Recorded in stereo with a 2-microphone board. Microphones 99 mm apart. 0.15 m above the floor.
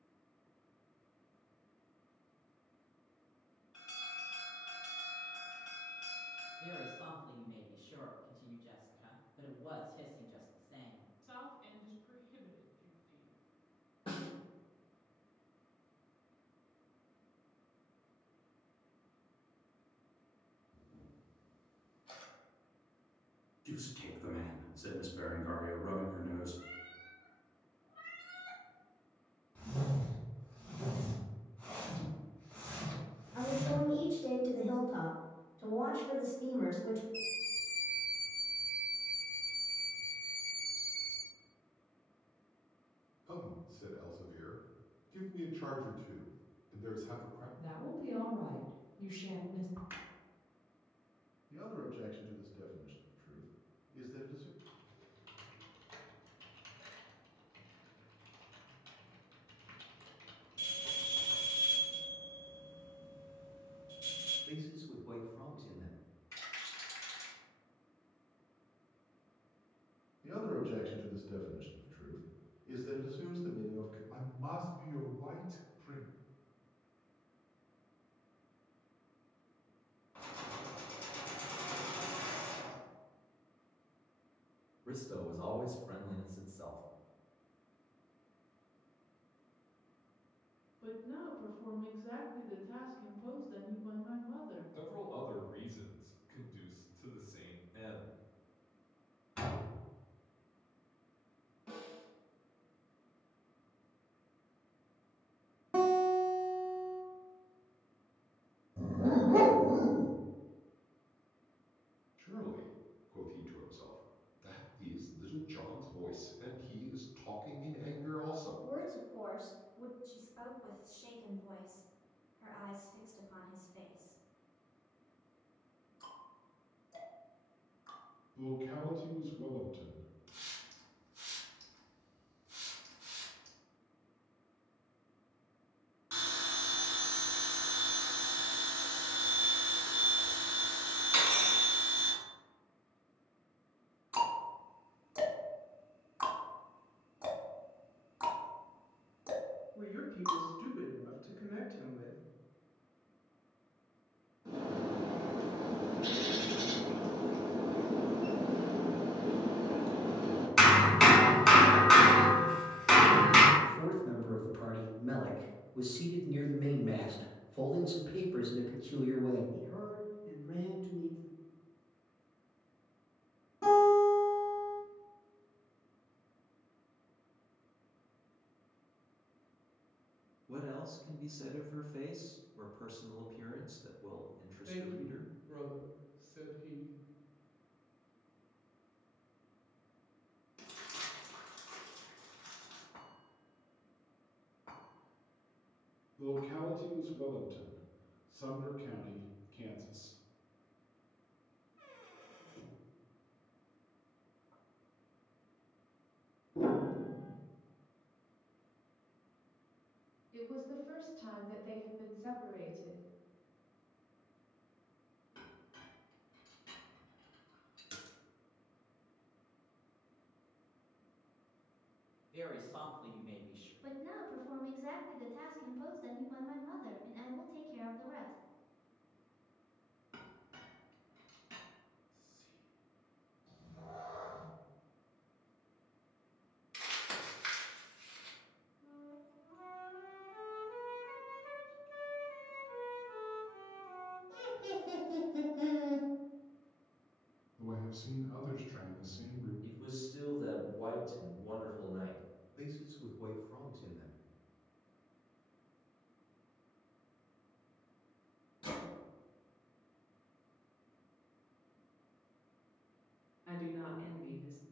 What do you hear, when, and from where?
3.7 s an alarm: 5° right (ahead or behind), 1.5 m
6.6 s a woman speaking: 45° left (ahead or behind), 1.6 m
11.2 s a woman speaking: 5° left (ahead or behind), 1.3 m
14.1 s a snare drum: 70° left (ahead or behind), 1.7 m
20.7 s a camera shutter: 75° left (ahead or behind), 1.0 m
23.6 s a man speaking: 35° left (ahead or behind), 1.2 m
26.6 s a cat meowing: 55° left (ahead or behind), 1.4 m
29.6 s a whoosh: 15° left (ahead or behind), 1.0 m
33.3 s a woman speaking: 30° left (ahead or behind), 1.7 m
37.1 s a scream: 20° left (ahead or behind), 1.3 m
43.3 s a man speaking: 45° left (ahead or behind), 1.9 m
47.6 s a woman speaking: 50° left (ahead or behind), 1.8 m
49.8 s a crack: 25° right (ahead or behind), 0.6 m
51.5 s a man speaking: 10° left (ahead or behind), 1.0 m
54.6 s typing on a keyboard: 40° right (ahead or behind), 1.0 m
60.6 s a bell: 40° left (ahead or behind), 1.9 m
64.5 s a man speaking: 15° left (ahead or behind), 1.2 m
66.3 s a rattle: 30° left (ahead or behind), 1.6 m
70.2 s a man speaking: 5° right (ahead or behind), 1.5 m
74.1 s a man speaking: 5° right (ahead or behind), 1.3 m
80.2 s keys jangling: 15° left (ahead or behind), 0.8 m
84.8 s a man speaking: 20° left (ahead or behind), 1.4 m
90.8 s a woman speaking: 30° left (ahead or behind), 1.8 m
94.7 s a man speaking: 30° left (ahead or behind), 1.9 m
99.4 s a door slam: 10° left (ahead or behind), 0.9 m
101.7 s a snare drum: 10° left (ahead or behind), 1.0 m
105.7 s a guitar: 15° right (ahead or behind), 0.5 m
108.8 s a dog barking: 30° right (ahead or behind), 1.0 m
112.2 s a man speaking: 15° left (ahead or behind), 1.1 m
118.6 s a woman speaking: 35° left (ahead or behind), 1.7 m
120.0 s a woman speaking: 35° left (ahead or behind), 1.8 m
126.0 s ticking: 50° left (ahead or behind), 0.7 m
128.3 s a man speaking: centre (ahead or behind), 1.7 m
130.3 s a hiss: 20° right (ahead or behind), 1.7 m
136.1 s a bell: 25° right (ahead or behind), 0.7 m
141.1 s cutlery clinking: 30° right (ahead or behind), 0.8 m
144.1 s ticking: 20° right (ahead or behind), 0.6 m
149.8 s a woman speaking: 30° left (ahead or behind), 1.2 m
154.4 s a bird: 35° right (ahead or behind), 0.9 m
160.6 s hammering: 5° left (ahead or behind), 0.5 m
163.6 s a man speaking: 5° left (ahead or behind), 1.4 m
169.5 s a man speaking: 20° left (ahead or behind), 1.6 m
173.6 s a guitar: 35° left (ahead or behind), 1.4 m
180.5 s a man speaking: 30° right (ahead or behind), 1.2 m
184.7 s a woman speaking: 20° right (ahead or behind), 1.9 m
190.6 s crumpling: 10° left (ahead or behind), 1.6 m
192.9 s a chime: 55° left (ahead or behind), 2.0 m
196.2 s a man speaking: 30° left (ahead or behind), 1.8 m
201.8 s a squeak: 80° left, 1.1 m
206.6 s a piano: 60° left (ahead or behind), 0.7 m
210.3 s a woman speaking: 20° left (ahead or behind), 1.5 m
215.3 s a clink: 50° left (ahead or behind), 1.4 m
217.9 s a splash: 65° right (ahead or behind), 0.6 m
222.3 s a woman speaking: 10° right (ahead or behind), 1.1 m
223.8 s a woman speaking: 25° right (ahead or behind), 1.2 m
230.1 s a clink: 35° right (ahead or behind), 1.1 m
232.1 s whispering: centre (ahead or behind), 1.1 m
233.5 s a cat meowing: 60° left (ahead or behind), 0.7 m
236.7 s crumpling: 5° left (ahead or behind), 1.1 m
238.8 s a flute: 5° left (ahead or behind), 0.6 m
244.3 s laughter: 40° left (ahead or behind), 1.7 m
247.6 s a man speaking: 40° left (ahead or behind), 1.3 m
249.6 s a man speaking: 35° left (ahead or behind), 1.5 m
252.6 s a man speaking: 30° left (ahead or behind), 1.6 m
258.6 s a gunshot: 60° left (ahead or behind), 1.8 m
263.5 s a woman speaking: 20° left (ahead or behind), 1.4 m